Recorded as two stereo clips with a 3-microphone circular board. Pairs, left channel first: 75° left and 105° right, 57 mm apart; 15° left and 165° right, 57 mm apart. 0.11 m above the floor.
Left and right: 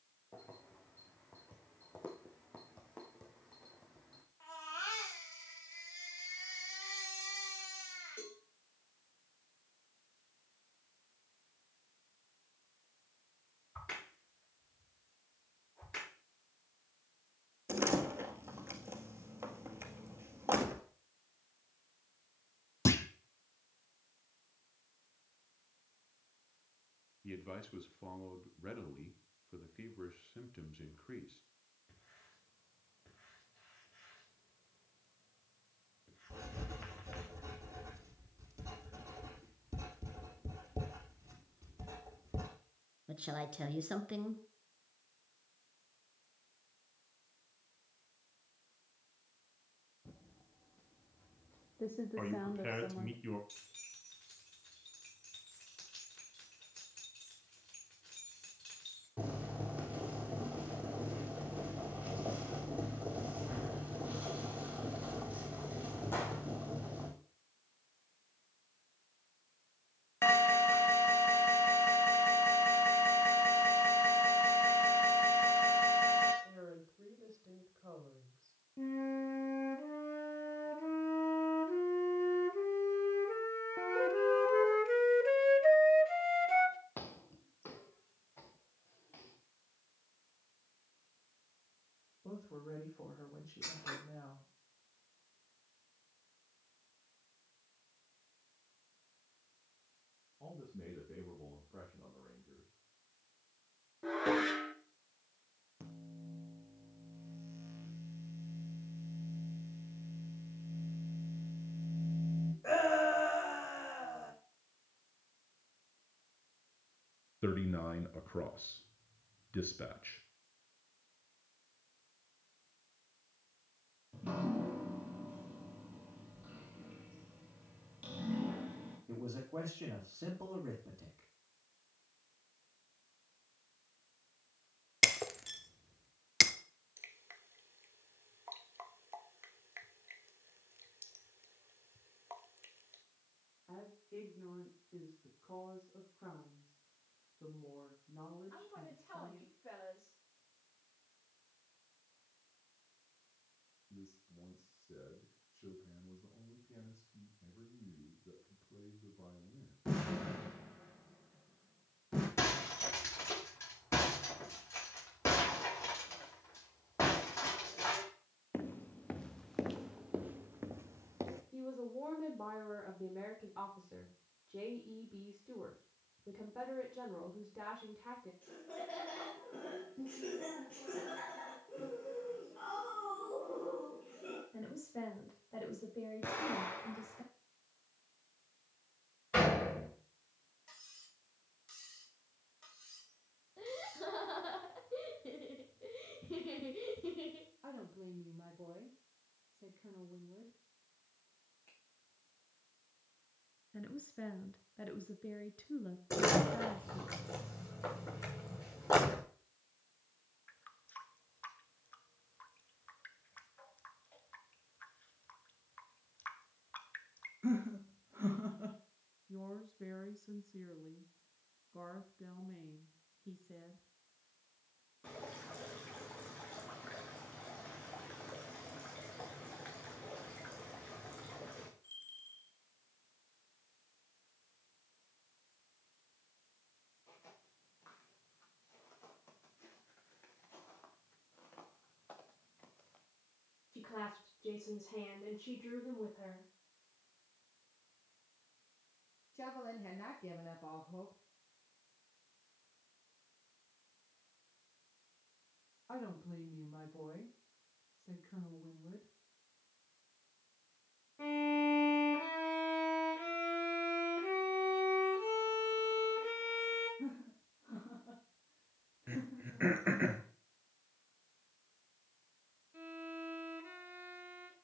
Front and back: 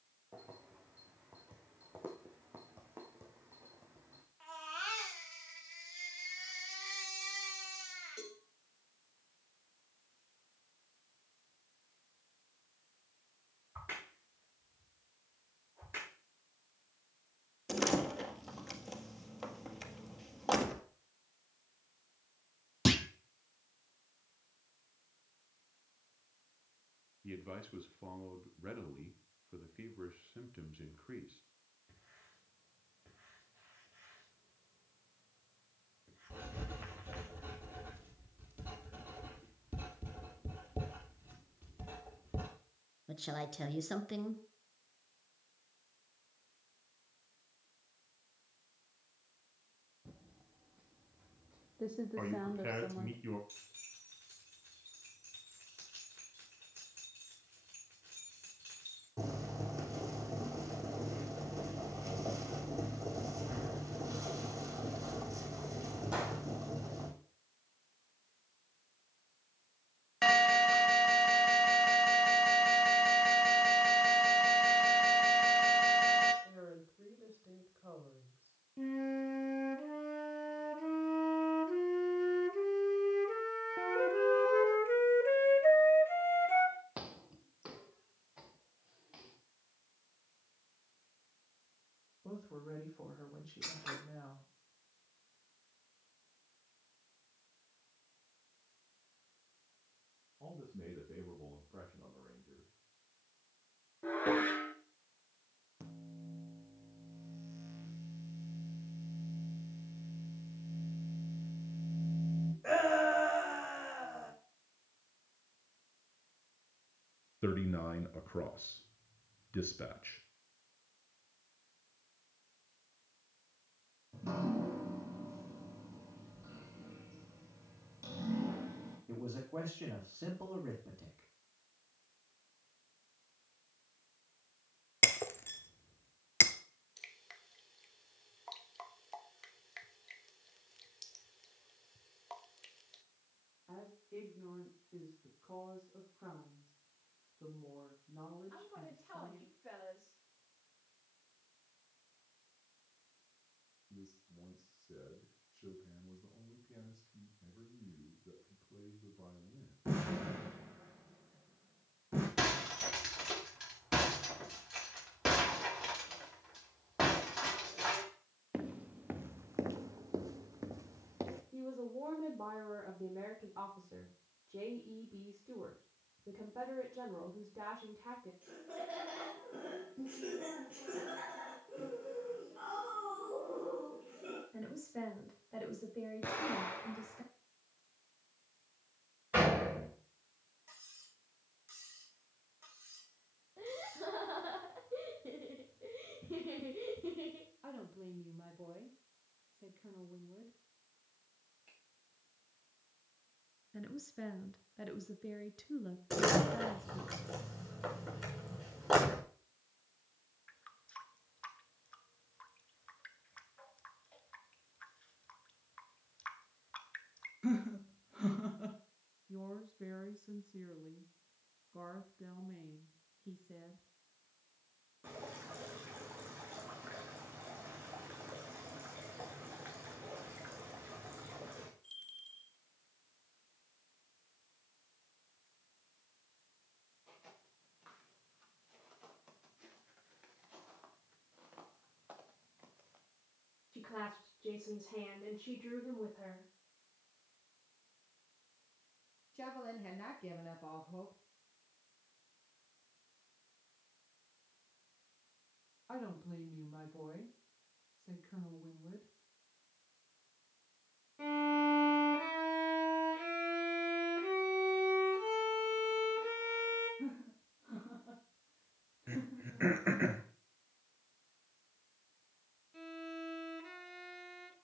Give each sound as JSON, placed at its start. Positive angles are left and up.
{"t": 0.3, "sound": "keys jangling", "azimuth_deg": 130, "distance_m": 4.0}
{"t": 4.4, "sound": "a baby crying", "azimuth_deg": 105, "distance_m": 4.0}
{"t": 8.2, "sound": "a cowbell", "azimuth_deg": 115, "distance_m": 3.5}
{"t": 13.8, "sound": "a crack", "azimuth_deg": 140, "distance_m": 7.5}
{"t": 17.7, "sound": "a door slam", "azimuth_deg": -75, "distance_m": 1.7}
{"t": 22.9, "sound": "a clunk", "azimuth_deg": 105, "distance_m": 0.7}
{"t": 27.2, "sound": "a man speaking", "azimuth_deg": 145, "distance_m": 1.7}
{"t": 31.9, "sound": "writing", "azimuth_deg": 140, "distance_m": 7.5}
{"t": 36.3, "sound": "writing", "azimuth_deg": -120, "distance_m": 3.5}
{"t": 43.1, "sound": "a woman speaking", "azimuth_deg": -80, "distance_m": 1.1}
{"t": 50.0, "sound": "typing on a keyboard", "azimuth_deg": 130, "distance_m": 1.4}
{"t": 52.2, "sound": "a man speaking", "azimuth_deg": 175, "distance_m": 2.5}
{"t": 53.5, "sound": "keys jangling", "azimuth_deg": 145, "distance_m": 7.5}
{"t": 59.2, "sound": "boiling", "azimuth_deg": -170, "distance_m": 3.5}
{"t": 66.1, "sound": "a gunshot", "azimuth_deg": 125, "distance_m": 4.5}
{"t": 70.2, "sound": "an alarm", "azimuth_deg": 95, "distance_m": 1.4}
{"t": 76.4, "sound": "a woman speaking", "azimuth_deg": -115, "distance_m": 3.5}
{"t": 78.8, "sound": "a flute", "azimuth_deg": 105, "distance_m": 1.4}
{"t": 83.8, "sound": "a flute", "azimuth_deg": -25, "distance_m": 1.2}
{"t": 87.0, "sound": "footsteps", "azimuth_deg": 125, "distance_m": 1.0}
{"t": 92.2, "sound": "a woman speaking", "azimuth_deg": 95, "distance_m": 4.0}
{"t": 93.6, "sound": "scissors", "azimuth_deg": 115, "distance_m": 4.5}
{"t": 100.4, "sound": "a man speaking", "azimuth_deg": 165, "distance_m": 4.0}
{"t": 104.0, "sound": "dishes clattering", "azimuth_deg": -15, "distance_m": 1.0}
{"t": 105.8, "sound": "a microwave", "azimuth_deg": -140, "distance_m": 2.5}
{"t": 112.6, "sound": "a shout", "azimuth_deg": 100, "distance_m": 6.0}
{"t": 117.4, "sound": "a man speaking", "azimuth_deg": 40, "distance_m": 1.4}
{"t": 124.1, "sound": "dripping", "azimuth_deg": -165, "distance_m": 3.5}
{"t": 129.1, "sound": "a man speaking", "azimuth_deg": -130, "distance_m": 3.0}
{"t": 135.0, "sound": "breaking glass", "azimuth_deg": -20, "distance_m": 0.7}
{"t": 137.0, "sound": "dripping", "azimuth_deg": -70, "distance_m": 0.8}
{"t": 143.7, "sound": "a woman speaking", "azimuth_deg": 120, "distance_m": 4.5}
{"t": 148.5, "sound": "a woman speaking", "azimuth_deg": 115, "distance_m": 7.0}
{"t": 153.9, "sound": "a man speaking", "azimuth_deg": 115, "distance_m": 6.0}
{"t": 159.8, "sound": "an explosion", "azimuth_deg": 150, "distance_m": 4.5}
{"t": 162.4, "sound": "breaking glass", "azimuth_deg": 115, "distance_m": 7.0}
{"t": 168.5, "sound": "footsteps", "azimuth_deg": 125, "distance_m": 1.3}
{"t": 171.5, "sound": "a woman speaking", "azimuth_deg": 170, "distance_m": 4.0}
{"t": 178.4, "sound": "laughter", "azimuth_deg": 135, "distance_m": 2.5}
{"t": 184.5, "sound": "a woman speaking", "azimuth_deg": 105, "distance_m": 6.5}
{"t": 186.2, "sound": "an explosion", "azimuth_deg": 55, "distance_m": 2.0}
{"t": 189.3, "sound": "a door slam", "azimuth_deg": 140, "distance_m": 7.5}
{"t": 190.7, "sound": "cutlery clinking", "azimuth_deg": 150, "distance_m": 4.5}
{"t": 193.6, "sound": "laughter", "azimuth_deg": 145, "distance_m": 4.0}
{"t": 197.6, "sound": "a woman speaking", "azimuth_deg": -120, "distance_m": 3.0}
{"t": 201.7, "sound": "a finger snap", "azimuth_deg": 120, "distance_m": 6.5}
{"t": 203.7, "sound": "a woman speaking", "azimuth_deg": 105, "distance_m": 1.2}
{"t": 206.1, "sound": "a door slam", "azimuth_deg": 105, "distance_m": 7.5}
{"t": 210.5, "sound": "a running tap", "azimuth_deg": 60, "distance_m": 1.0}
{"t": 217.4, "sound": "laughter", "azimuth_deg": -95, "distance_m": 1.9}
{"t": 219.3, "sound": "a woman speaking", "azimuth_deg": 160, "distance_m": 1.3}
{"t": 225.0, "sound": "dripping", "azimuth_deg": 145, "distance_m": 2.5}
{"t": 231.8, "sound": "a bell", "azimuth_deg": 90, "distance_m": 1.1}
{"t": 237.1, "sound": "footsteps", "azimuth_deg": 115, "distance_m": 5.0}
{"t": 243.7, "sound": "a woman speaking", "azimuth_deg": 110, "distance_m": 4.0}
{"t": 249.3, "sound": "a woman speaking", "azimuth_deg": 75, "distance_m": 1.6}
{"t": 255.9, "sound": "a woman speaking", "azimuth_deg": 95, "distance_m": 4.0}
{"t": 261.2, "sound": "a violin", "azimuth_deg": 125, "distance_m": 5.0}
{"t": 267.0, "sound": "laughter", "azimuth_deg": 100, "distance_m": 4.5}
{"t": 269.1, "sound": "throat clearing", "azimuth_deg": -145, "distance_m": 1.6}
{"t": 272.7, "sound": "a violin", "azimuth_deg": -80, "distance_m": 1.1}